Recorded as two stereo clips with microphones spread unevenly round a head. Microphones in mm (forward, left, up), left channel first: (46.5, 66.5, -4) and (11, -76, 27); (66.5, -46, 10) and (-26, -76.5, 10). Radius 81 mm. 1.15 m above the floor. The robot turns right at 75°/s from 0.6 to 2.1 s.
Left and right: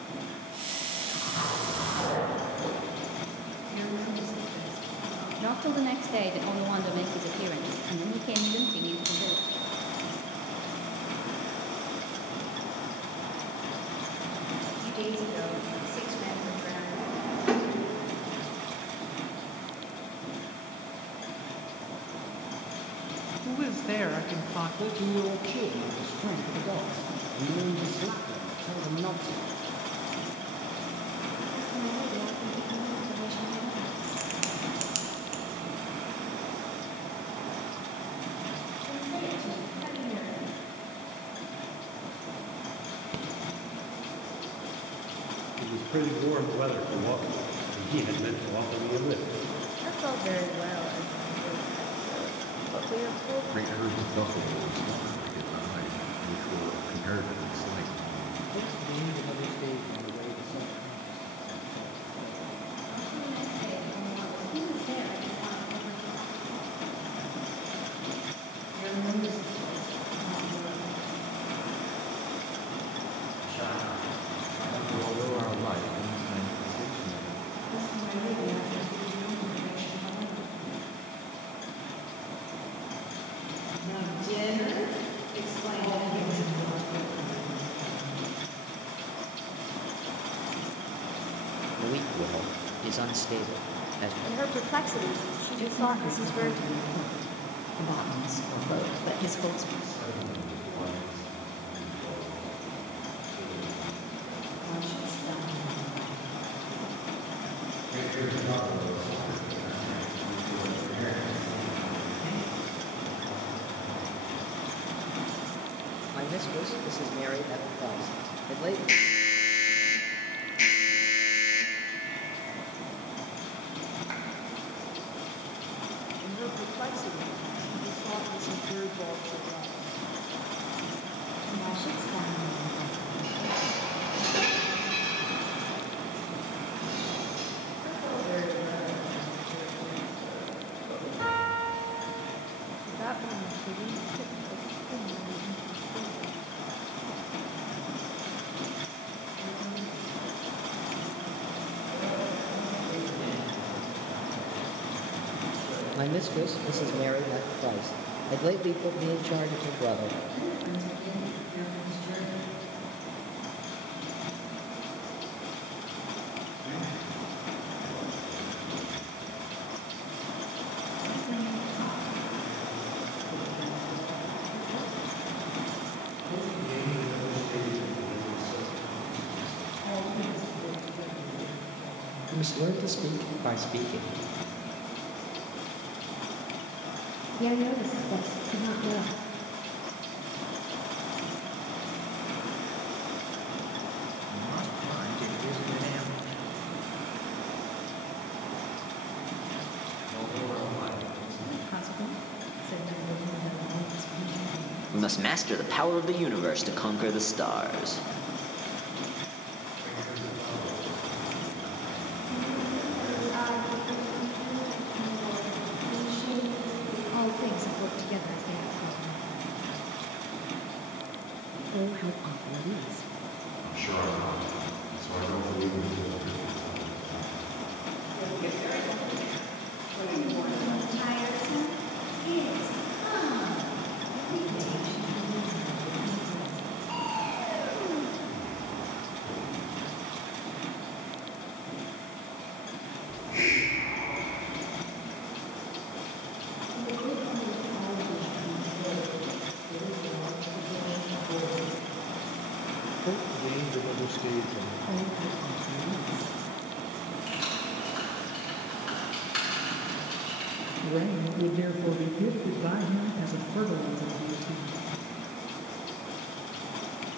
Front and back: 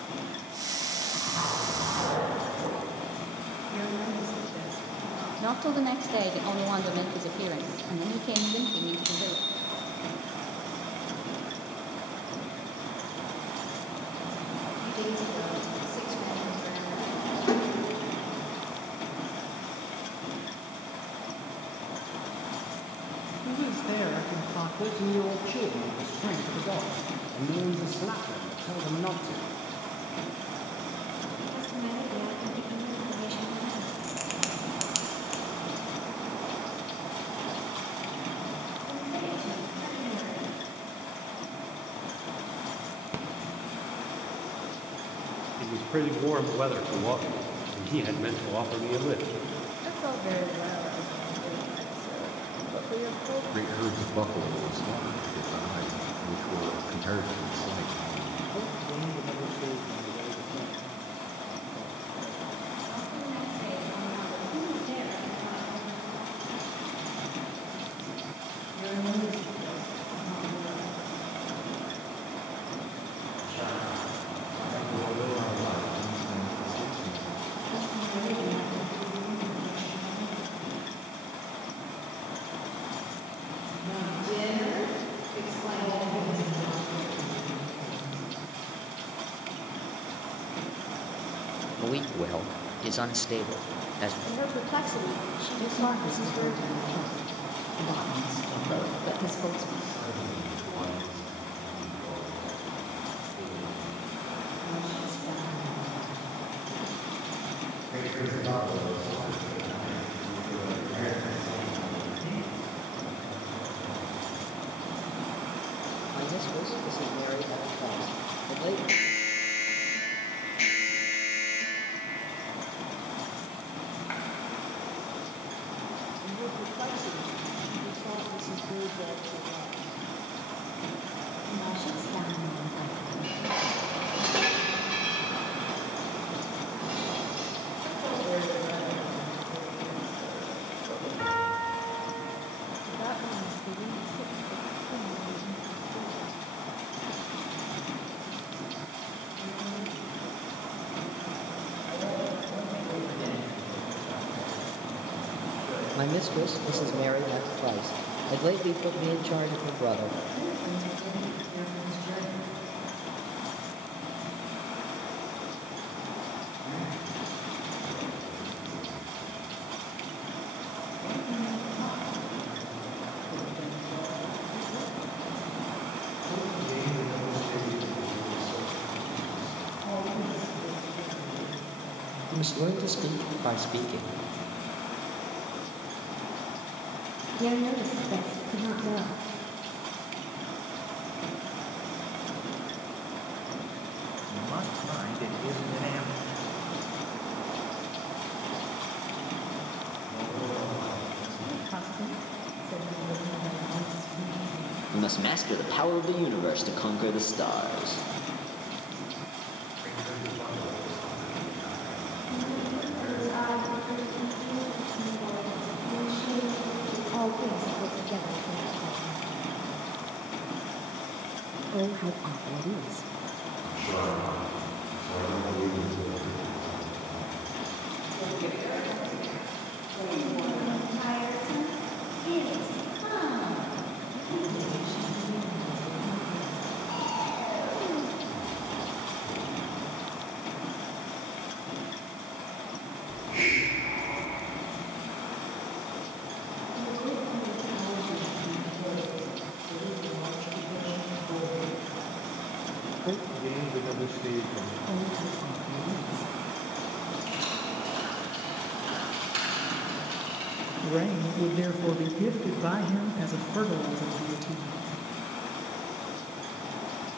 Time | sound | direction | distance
1.1 | a zipper | 115° left | 3.5 m
3.7 | a woman speaking | 100° right | 1.9 m
5.4 | a woman speaking | 145° right | 0.6 m
8.3 | a squeak | 155° right | 2.5 m
14.7 | a woman speaking | 15° right | 2.5 m
16.9 | a drawer | 25° right | 1.5 m
23.4 | a woman speaking | 5° left | 0.8 m
24.8 | a man speaking | 45° right | 0.8 m
31.5 | a woman speaking | 170° right | 1.4 m
34.0 | a crack | 75° right | 1.1 m
38.9 | a woman speaking | 165° left | 1.6 m
43.1 | a rattle | 105° right | 0.5 m
45.6 | a man speaking | 85° right | 1.1 m
49.8 | a woman speaking | 160° left | 0.7 m
53.5 | a man speaking | 115° right | 0.8 m
58.5 | a man speaking | 90° left | 0.5 m
62.9 | a woman speaking | 95° right | 3.5 m
64.5 | a woman speaking | 145° left | 1.7 m
68.7 | a woman speaking | 30° right | 2.5 m
73.4 | a man speaking | 140° left | 3 m
74.9 | a man speaking | 10° left | 0.9 m
77.7 | a woman speaking | straight behind | 4 m
83.8 | a woman speaking | 120° left | 3 m
85.8 | a woman speaking | 75° left | 2.5 m
91.8 | a man speaking | 65° right | 0.5 m
94.2 | a woman speaking | 10° left | 0.8 m
95.6 | a woman speaking | 65° left | 1.1 m
99.8 | a man speaking | 130° right | 4 m
104.5 | a woman speaking | 60° left | 3 m
107.9 | a man speaking | 90° right | 5 m
112.2 | a man speaking | 75° left | 4 m
116.1 | a man speaking | 15° right | 1.0 m
118.9 | an alarm | 50° left | 0.8 m
124.1 | a clap | 45° right | 2.5 m
126.2 | a woman speaking | 140° left | 0.8 m
131.5 | a woman speaking | 20° left | 1.8 m
133.2 | dishes clattering | 90° right | 3.5 m
137.8 | a woman speaking | 115° right | 3.5 m
141.2 | a piano | 50° right | 4.5 m
142.8 | a woman speaking | 20° right | 0.7 m
149.3 | a woman speaking | 135° left | 3 m
151.9 | a man speaking | 95° right | 5 m
155.9 | a man speaking | 160° right | 0.6 m
160.3 | a woman speaking | 115° right | 2 m
166.6 | a man speaking | 15° right | 2.5 m
171.0 | a man speaking | 70° left | 1.5 m
176.3 | a man speaking | 125° right | 4 m
179.8 | a woman speaking | 40° left | 5 m
182.3 | a man speaking | 150° right | 0.9 m
187.4 | a woman speaking | 130° left | 0.8 m
194.3 | a man speaking | 100° right | 1.1 m
200.1 | a man speaking | straight ahead | 4 m
201.5 | a woman speaking | 110° left | 1.2 m
204.9 | a man speaking | 10° right | 0.7 m
209.8 | a man speaking | 75° right | 4 m
212.3 | a woman speaking | 25° right | 2.5 m
217.1 | a woman speaking | 95° left | 0.8 m
221.7 | a woman speaking | 105° right | 0.6 m
223.6 | a man speaking | 65° left | 3 m
228.1 | a woman speaking | 55° left | 2.5 m
229.9 | a woman speaking | 65° left | 1.9 m
234.1 | a woman speaking | 25° right | 1.9 m
236.9 | crushing | 15° right | 1.2 m
243.1 | a hiss | 150° left | 1.5 m
246.7 | a woman speaking | 170° right | 3 m
253.0 | a man speaking | 125° left | 0.8 m
254.9 | a woman speaking | 175° right | 0.8 m
257.3 | keys jangling | 170° left | 3.5 m
260.8 | a woman speaking | 75° right | 1.0 m